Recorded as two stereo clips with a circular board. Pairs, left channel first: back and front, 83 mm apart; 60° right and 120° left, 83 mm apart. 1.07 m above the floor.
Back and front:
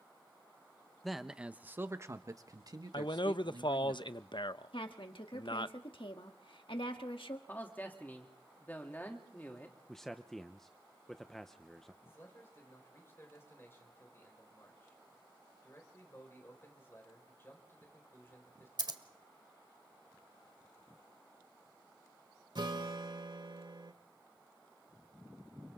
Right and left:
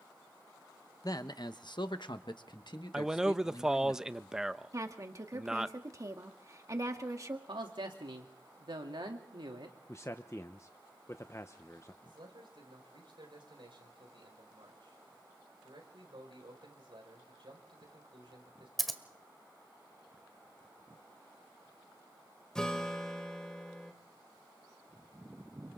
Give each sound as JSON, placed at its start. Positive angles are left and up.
{"t": 1.0, "sound": "a man speaking", "azimuth_deg": -90, "distance_m": 1.0}
{"t": 2.9, "sound": "a man speaking", "azimuth_deg": -155, "distance_m": 0.7}
{"t": 4.7, "sound": "a woman speaking", "azimuth_deg": 170, "distance_m": 1.6}
{"t": 7.5, "sound": "a man speaking", "azimuth_deg": 110, "distance_m": 3.0}
{"t": 9.9, "sound": "a man speaking", "azimuth_deg": -95, "distance_m": 0.7}
{"t": 12.0, "sound": "a man speaking", "azimuth_deg": 120, "distance_m": 5.0}
{"t": 18.8, "sound": "scissors", "azimuth_deg": 30, "distance_m": 1.6}
{"t": 22.6, "sound": "a guitar", "azimuth_deg": 20, "distance_m": 1.6}